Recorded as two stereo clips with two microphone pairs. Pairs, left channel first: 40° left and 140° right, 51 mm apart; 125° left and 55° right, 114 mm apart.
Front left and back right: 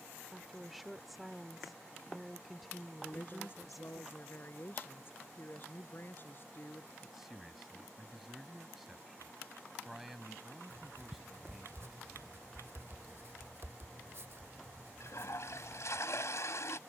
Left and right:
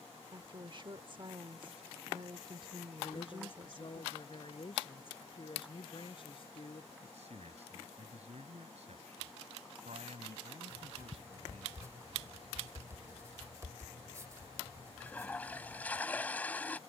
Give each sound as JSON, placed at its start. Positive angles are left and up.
{"t": 0.3, "sound": "a woman speaking", "azimuth_deg": -50}
{"t": 3.0, "sound": "a woman speaking", "azimuth_deg": 85}
{"t": 7.0, "sound": "a man speaking", "azimuth_deg": -55}
{"t": 10.7, "sound": "writing", "azimuth_deg": -120}
{"t": 15.0, "sound": "a toilet flushing", "azimuth_deg": 50}